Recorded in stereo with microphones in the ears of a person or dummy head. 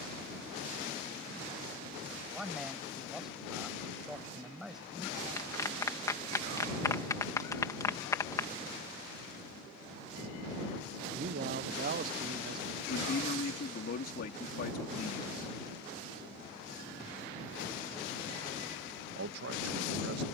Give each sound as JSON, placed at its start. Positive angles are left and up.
{"t": 2.3, "sound": "a man speaking", "side_deg": -5}
{"t": 5.4, "sound": "a clap", "side_deg": 15}
{"t": 11.2, "sound": "a man speaking", "side_deg": -55}
{"t": 12.9, "sound": "a man speaking", "side_deg": 55}
{"t": 19.1, "sound": "a man speaking", "side_deg": -70}